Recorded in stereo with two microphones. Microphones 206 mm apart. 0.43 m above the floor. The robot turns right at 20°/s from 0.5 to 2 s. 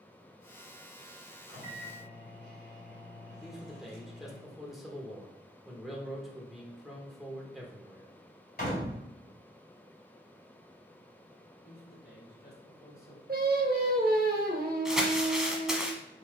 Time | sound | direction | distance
1.5 | a microwave | 60° left (ahead or behind) | 1.9 m
3.4 | a man speaking | centre (ahead or behind) | 1.0 m
8.6 | a door slam | 50° left (ahead or behind) | 1.9 m
11.6 | a man speaking | 45° left (ahead or behind) | 1.8 m
13.3 | singing | 45° right (ahead or behind) | 0.9 m
14.8 | crumpling | 5° right (ahead or behind) | 0.9 m